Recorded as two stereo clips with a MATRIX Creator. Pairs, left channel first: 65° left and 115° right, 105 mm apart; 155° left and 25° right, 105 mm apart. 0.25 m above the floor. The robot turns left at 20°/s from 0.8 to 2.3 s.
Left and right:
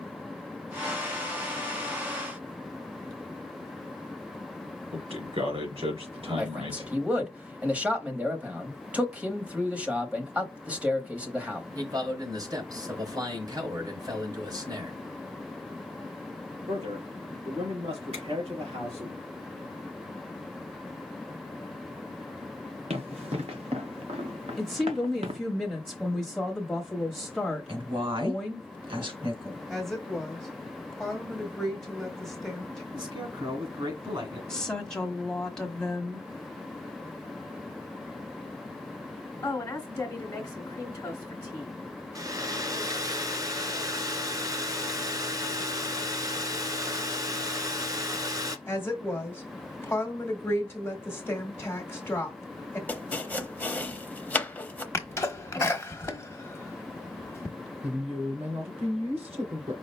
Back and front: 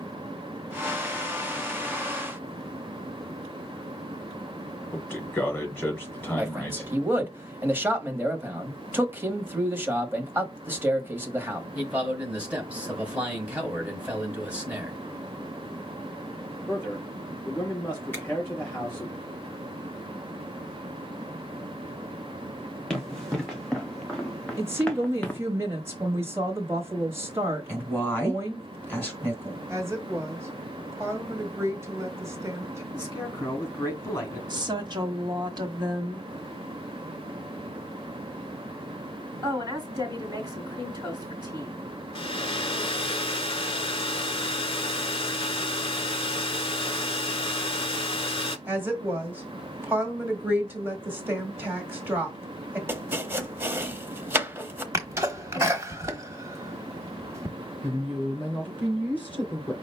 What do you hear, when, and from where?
4.9 s a man speaking: 130° right, 3.5 m
6.4 s a man speaking: 55° right, 1.0 m
11.8 s a man speaking: 90° right, 1.7 m
16.7 s a man speaking: 130° right, 3.5 m
18.1 s a finger snap: 135° right, 2.5 m
22.9 s running footsteps: 115° right, 2 m; by 25.4 s 130° right, 0.7 m
24.6 s a woman speaking: 15° right, 1.2 m
27.7 s a woman speaking: 135° right, 2.5 m
29.7 s a woman speaking: 15° right, 1.3 m
32.9 s a man speaking: 145° right, 2.5 m
34.5 s a woman speaking: 15° right, 1.2 m
39.4 s a woman speaking: 5° left, 1.6 m
42.1 s a hair dryer: 170° right, 0.7 m
48.7 s a woman speaking: 30° left, 1.7 m
52.9 s chopping: 15° left, 0.7 m
54.9 s a sneeze: 20° left, 1.1 m
57.8 s a woman speaking: 130° right, 3 m